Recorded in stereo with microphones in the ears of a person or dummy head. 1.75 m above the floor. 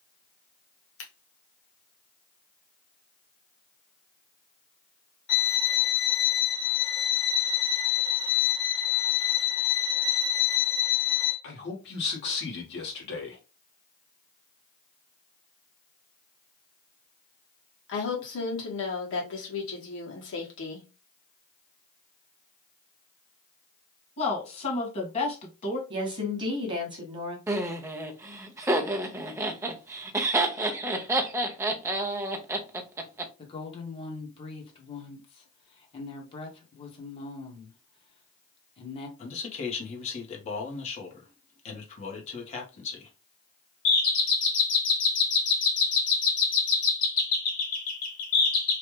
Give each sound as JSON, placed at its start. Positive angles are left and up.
{"t": 1.0, "sound": "scissors", "side_deg": 80, "distance_m": 1.0}
{"t": 5.3, "sound": "a violin", "side_deg": 65, "distance_m": 1.8}
{"t": 11.4, "sound": "a man speaking", "side_deg": 70, "distance_m": 1.8}
{"t": 17.9, "sound": "a woman speaking", "side_deg": 75, "distance_m": 1.6}
{"t": 24.2, "sound": "a woman speaking", "side_deg": 40, "distance_m": 1.8}
{"t": 25.9, "sound": "a woman speaking", "side_deg": -30, "distance_m": 0.9}
{"t": 27.5, "sound": "laughter", "side_deg": -10, "distance_m": 0.5}
{"t": 33.4, "sound": "a woman speaking", "side_deg": 35, "distance_m": 1.3}
{"t": 39.2, "sound": "a man speaking", "side_deg": 45, "distance_m": 1.3}
{"t": 43.9, "sound": "a doorbell", "side_deg": 50, "distance_m": 1.8}